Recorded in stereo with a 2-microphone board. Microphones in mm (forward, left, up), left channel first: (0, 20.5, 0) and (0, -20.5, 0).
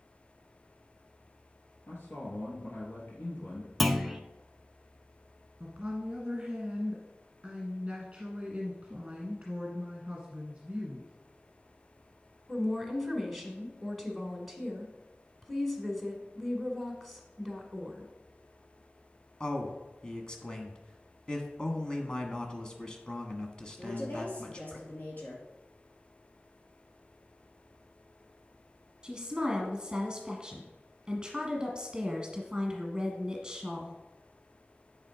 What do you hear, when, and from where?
1.9 s a man speaking: 60° left (ahead or behind), 2.5 m
3.8 s a clunk: 5° right (ahead or behind), 0.6 m
5.6 s a woman speaking: 25° right (ahead or behind), 1.7 m
12.5 s a woman speaking: centre (ahead or behind), 1.5 m
19.4 s a man speaking: 20° left (ahead or behind), 1.1 m
23.8 s a woman speaking: 40° left (ahead or behind), 4 m
29.0 s a woman speaking: 20° right (ahead or behind), 1.6 m